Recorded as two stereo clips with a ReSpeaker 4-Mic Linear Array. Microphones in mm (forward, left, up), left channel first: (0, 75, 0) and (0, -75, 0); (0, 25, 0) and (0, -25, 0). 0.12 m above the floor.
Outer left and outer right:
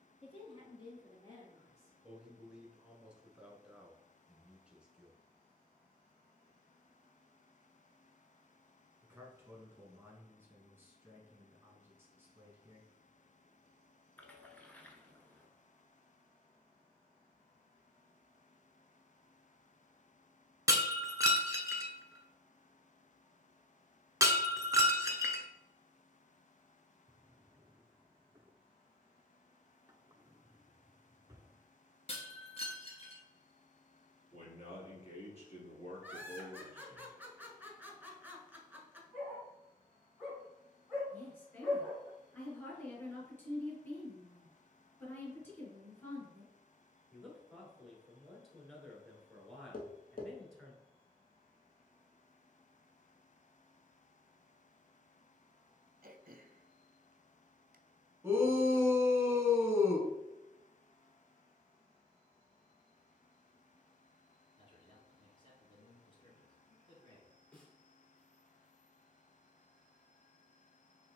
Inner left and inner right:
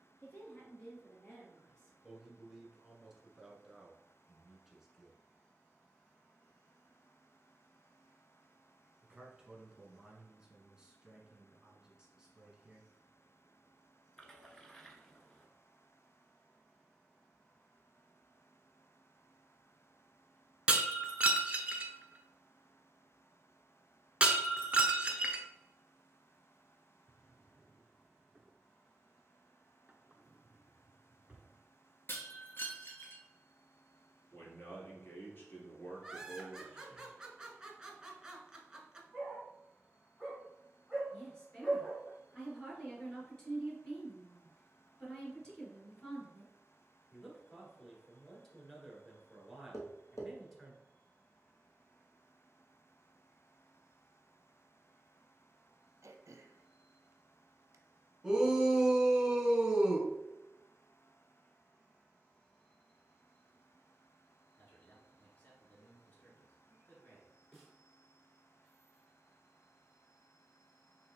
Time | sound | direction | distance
0.2 | a woman speaking | 45° left (ahead or behind) | 1.5 m
2.0 | a man speaking | 5° right (ahead or behind) | 1.1 m
9.0 | a man speaking | 15° right (ahead or behind) | 1.4 m
14.2 | a splash | 10° left (ahead or behind) | 0.8 m
20.7 | breaking glass | 20° right (ahead or behind) | 0.6 m
27.1 | a drawer | 25° right (ahead or behind) | 0.5 m
32.1 | breaking glass | 45° left (ahead or behind) | 1.2 m
34.3 | a man speaking | 45° left (ahead or behind) | 2 m
36.0 | laughter | 10° right (ahead or behind) | 1.2 m
39.1 | a dog barking | centre (ahead or behind) | 2 m
41.1 | a woman speaking | 15° left (ahead or behind) | 2 m
47.1 | a man speaking | centre (ahead or behind) | 1.6 m
49.7 | tapping | 70° left (ahead or behind) | 1.2 m
56.0 | throat clearing | 80° right | 0.5 m
58.2 | a shout | 15° right (ahead or behind) | 1.1 m
64.6 | a man speaking | 35° left (ahead or behind) | 2.0 m
67.5 | a snare drum | 10° left (ahead or behind) | 1.7 m